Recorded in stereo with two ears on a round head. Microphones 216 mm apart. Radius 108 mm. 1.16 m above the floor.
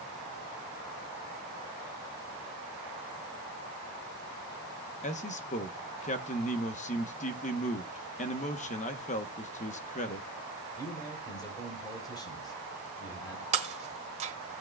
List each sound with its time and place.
5.0 s a man speaking: 30° left (ahead or behind), 1.0 m
10.8 s a man speaking: 15° left (ahead or behind), 4 m
13.5 s breaking glass: 30° right (ahead or behind), 1.6 m